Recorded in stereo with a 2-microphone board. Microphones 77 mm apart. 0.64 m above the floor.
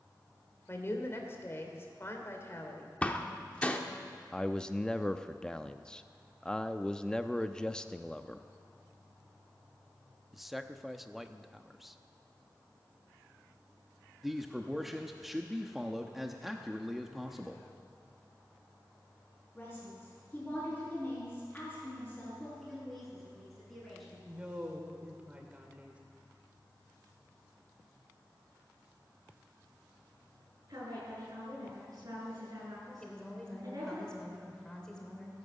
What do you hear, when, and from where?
0.7 s a woman speaking: 35° left (ahead or behind), 2.5 m
3.0 s a door slam: 20° left (ahead or behind), 1.0 m
4.3 s a man speaking: 10° left (ahead or behind), 0.5 m
10.3 s a man speaking: centre (ahead or behind), 0.6 m
14.2 s a man speaking: centre (ahead or behind), 0.8 m
19.6 s a woman speaking: 15° left (ahead or behind), 5.5 m
22.6 s a woman speaking: centre (ahead or behind), 7.5 m
24.2 s a woman speaking: 20° right (ahead or behind), 2.5 m
30.7 s a woman speaking: 50° right (ahead or behind), 8.5 m
33.0 s a woman speaking: 10° left (ahead or behind), 3 m